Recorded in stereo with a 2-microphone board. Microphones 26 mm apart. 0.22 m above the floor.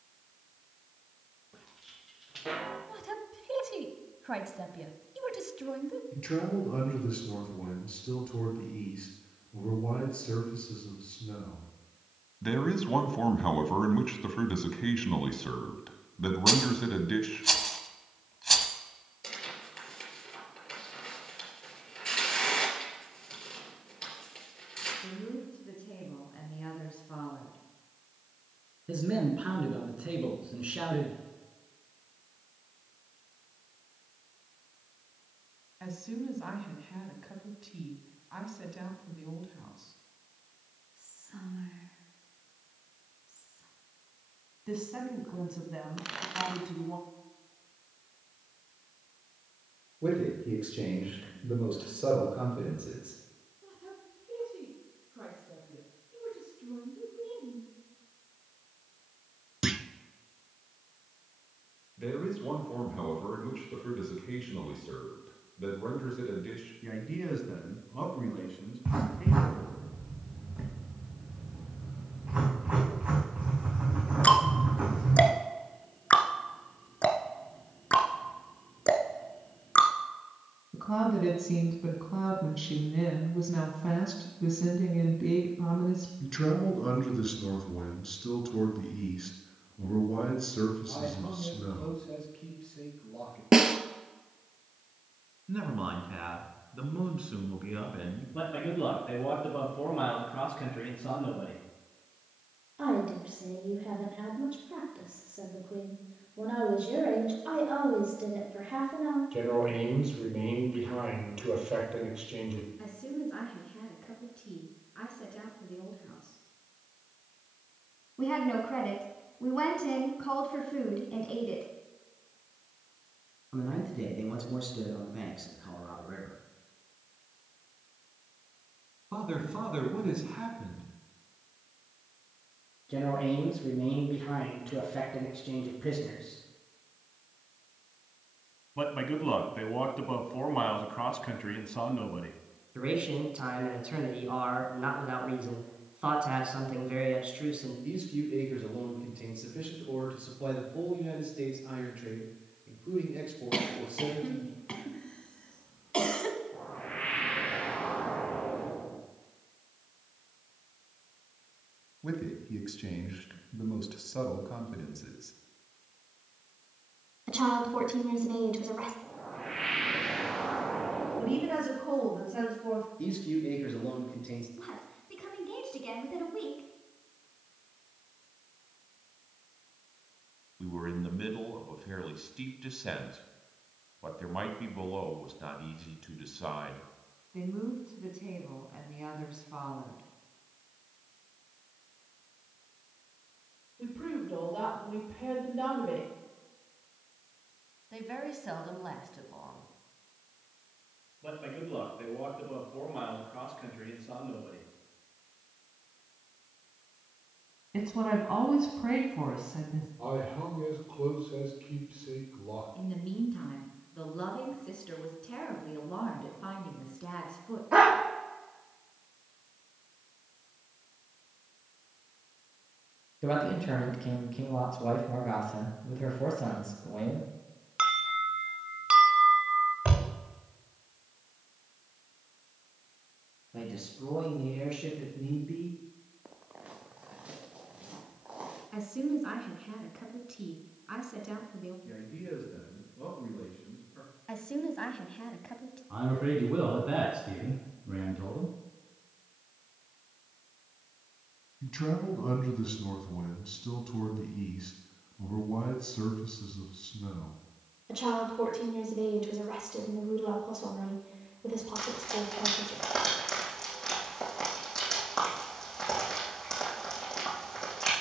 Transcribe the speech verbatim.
What a pity, cried Sepia. You are destroying the. He traveled under this north wind, still toward the east, over wide surfaces of snow. There is one form, however, in which the fruit is occasionally served, that renders it a dish. They moved to the table, and the others followed. His men pounded on the tables and shouted, As soon as I had had a cup of tea, I set out for the old house. Summer. This second glimpse of them added to the one. With it, he exchanged the most subtle confidences. What a pity, cried Sepia. You were destroying the ring. There is one form, however, in which the fruit is occasionally served, that renders it a dish. The ideas, then, of relations are capable. The cloud that had seemed but a cloud when she went in was now fast descending in big, ominous. He traveled under this north wind, still toward the east, over wide surfaces of snow. Close as keepsake locket. Never mind, Tad. The moon soon will be up and... But by good luck, they walked about four miles across country and saw nobody. I dare say you haven't had much practice, said the Queen. When I was your age, I always did it for half an hour. General Ames remained behind to effect an exchange. As soon as I had had a cup of tea, I set out for the old house. We had no credit. We went in, called for food, and ate it. On the ninth day, they once more stood on the banks of the Colorado River. Father, Father, what has happened? General Ames remained behind to effect an exchange of prisoners. But by good luck, they walked about four miles across country and saw nobody. Duration, time, and eternity are, not without reason, thought to have something very abstruse in. These few acres alone contain sufficient ore to supply the whole United States iron trade, including exports for seventy. With it, he exchanged the most subtle confidences. A child fourteen years of age was arrested. But even as a coal that sends forth. These few acres alone contains. What? Become engaged again within a week? We were in the middle of a fairly steep descent. What there might be below was not easy to decide. They moved to the table, and the others followed. We proved all that when we pared them down a bit. They very seldom lasted long. But by good luck, they walked about four miles across country and saw nobody. It's what I've always prayed for, said Miss. I hung as close as keepsake lock. In the meantime, the loving sister was terribly alarmed at finding the stag's foot. Throughout the interment came King Lot's wife Morgana with her four sons, Gawain, by destroying the airship if need be. As soon as I had had a cup of tea, I set out for the... The ideas, then, of relations are... As soon as I had had a cup of tea... I'm afraid you will at that, Stephen, Rand told him. He traveled under this north wind, still toward the east, over wide surfaces of snow. A child fourteen years of age was arrested in the Rue de la Poissonnerie with his pockets full of handkerchiefs.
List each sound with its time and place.
1.5 s footsteps: 5° left (ahead or behind), 3 m; by 2.8 s 15° right (ahead or behind), 3.5 m
2.9 s a woman speaking: 15° right (ahead or behind), 1.0 m
6.1 s a man speaking: 55° left (ahead or behind), 3.5 m
12.4 s a man speaking: 20° left (ahead or behind), 1.0 m
16.5 s a rattle: 10° left (ahead or behind), 1.0 m
19.2 s tearing paper: 30° left (ahead or behind), 4.5 m
25.0 s a woman speaking: 65° left (ahead or behind), 3 m
28.9 s a man speaking: 55° right (ahead or behind), 2.5 m
35.8 s a woman speaking: 15° right (ahead or behind), 1.7 m
41.0 s whispering: 45° right (ahead or behind), 2.5 m
44.7 s a woman speaking: 40° right (ahead or behind), 2 m
46.0 s a pop: 15° right (ahead or behind), 1.1 m
50.0 s a man speaking: 55° right (ahead or behind), 5 m
53.6 s a woman speaking: 50° right (ahead or behind), 3.5 m
59.6 s a clunk: 20° right (ahead or behind), 0.6 m
62.0 s a man speaking: centre (ahead or behind), 4 m
66.8 s a man speaking: 5° left (ahead or behind), 2 m
68.8 s writing: 75° right (ahead or behind), 5 m
74.2 s ticking: 65° left (ahead or behind), 1.1 m
80.7 s a woman speaking: 5° right (ahead or behind), 1.5 m
86.2 s a man speaking: 15° left (ahead or behind), 2.5 m
90.9 s a man speaking: 25° left (ahead or behind), 4 m
93.5 s a snare drum: 25° right (ahead or behind), 0.9 m
95.5 s a man speaking: 50° right (ahead or behind), 2 m
98.3 s a man speaking: 60° left (ahead or behind), 3.5 m
102.8 s a woman speaking: 55° right (ahead or behind), 5 m
109.3 s a man speaking: 25° right (ahead or behind), 5.5 m
112.8 s a woman speaking: 40° left (ahead or behind), 3 m
118.2 s a woman speaking: 45° left (ahead or behind), 1.4 m
123.5 s a man speaking: 5° right (ahead or behind), 2.5 m
129.1 s a man speaking: 40° right (ahead or behind), 2.5 m
132.9 s a man speaking: 25° left (ahead or behind), 2.5 m
138.8 s a man speaking: 40° left (ahead or behind), 1.2 m
142.8 s a man speaking: 55° right (ahead or behind), 2 m
147.8 s a man speaking: 65° right (ahead or behind), 5 m
153.5 s a cough: 45° left (ahead or behind), 1.8 m
156.5 s a whoosh: 75° left (ahead or behind), 3 m
162.0 s a man speaking: 10° left (ahead or behind), 1.3 m
167.3 s a woman speaking: 50° right (ahead or behind), 2 m
169.0 s a whoosh: 5° left (ahead or behind), 4.5 m
171.2 s a woman speaking: 55° right (ahead or behind), 6 m
173.0 s a man speaking: 65° left (ahead or behind), 3.5 m
174.6 s a woman speaking: 30° left (ahead or behind), 2.5 m
180.6 s a man speaking: 20° right (ahead or behind), 1.0 m
187.3 s a woman speaking: 40° right (ahead or behind), 2.5 m
193.8 s a woman speaking: 25° right (ahead or behind), 5.5 m
197.9 s a woman speaking: 10° right (ahead or behind), 1.4 m
201.2 s a man speaking: 30° right (ahead or behind), 5 m
207.7 s a woman speaking: 40° right (ahead or behind), 1.4 m
210.0 s a man speaking: 60° right (ahead or behind), 5.5 m
212.8 s a woman speaking: 40° left (ahead or behind), 3 m
217.7 s a dog barking: 50° right (ahead or behind), 4.5 m
223.2 s a man speaking: 15° left (ahead or behind), 4 m
227.8 s an alarm: 45° right (ahead or behind), 1.6 m
229.8 s a thud: 60° right (ahead or behind), 5.5 m
233.5 s a man speaking: 30° right (ahead or behind), 4.5 m
236.2 s footsteps: 70° right (ahead or behind), 1.2 m; by 238.6 s 60° right (ahead or behind), 4.5 m
238.7 s a woman speaking: 20° right (ahead or behind), 2 m
241.8 s a man speaking: 20° left (ahead or behind), 3.5 m
244.3 s a woman speaking: 35° left (ahead or behind), 1.2 m
245.9 s a man speaking: 55° right (ahead or behind), 1.8 m
251.6 s a man speaking: 35° left (ahead or behind), 1.3 m
257.9 s a woman speaking: 25° right (ahead or behind), 5 m
261.8 s frying: 20° left (ahead or behind), 4.5 m